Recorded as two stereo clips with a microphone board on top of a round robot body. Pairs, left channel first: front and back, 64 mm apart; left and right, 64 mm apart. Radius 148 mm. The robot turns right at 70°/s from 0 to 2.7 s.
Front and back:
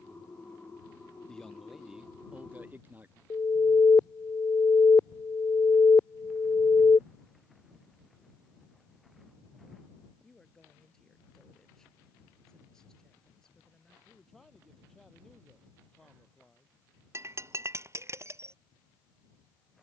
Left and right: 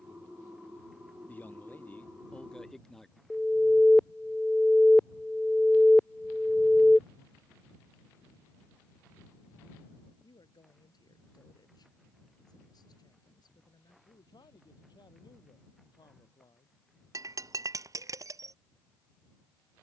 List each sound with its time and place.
1.3 s a man speaking: 65° left; by 3.2 s 165° left
3.3 s an alarm: 15° left
10.2 s a woman speaking: 85° left
14.1 s a man speaking: 85° left
17.1 s breaking glass: 130° right